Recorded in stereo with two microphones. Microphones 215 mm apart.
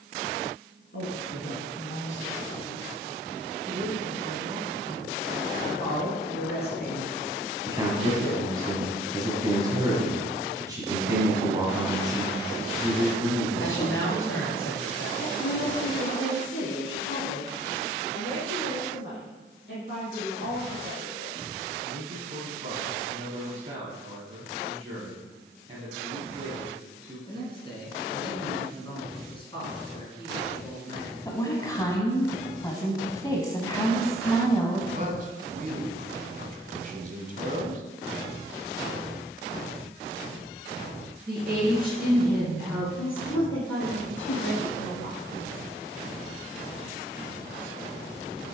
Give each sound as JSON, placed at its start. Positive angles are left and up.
{"t": 0.9, "sound": "a man speaking", "side_deg": 55, "distance_m": 3.0}
{"t": 3.7, "sound": "a woman speaking", "side_deg": -35, "distance_m": 1.3}
{"t": 5.6, "sound": "a man speaking", "side_deg": 50, "distance_m": 3.5}
{"t": 7.7, "sound": "a man speaking", "side_deg": -20, "distance_m": 1.6}
{"t": 13.6, "sound": "a man speaking", "side_deg": 65, "distance_m": 3.5}
{"t": 15.2, "sound": "a woman speaking", "side_deg": 60, "distance_m": 2.5}
{"t": 18.1, "sound": "a woman speaking", "side_deg": 60, "distance_m": 2.5}
{"t": 21.8, "sound": "a man speaking", "side_deg": -35, "distance_m": 1.8}
{"t": 27.3, "sound": "a man speaking", "side_deg": 25, "distance_m": 2.5}
{"t": 31.2, "sound": "a woman speaking", "side_deg": 15, "distance_m": 1.1}
{"t": 34.9, "sound": "a man speaking", "side_deg": -40, "distance_m": 1.2}
{"t": 41.3, "sound": "a woman speaking", "side_deg": -5, "distance_m": 3.0}
{"t": 43.0, "sound": "a woman speaking", "side_deg": 65, "distance_m": 3.0}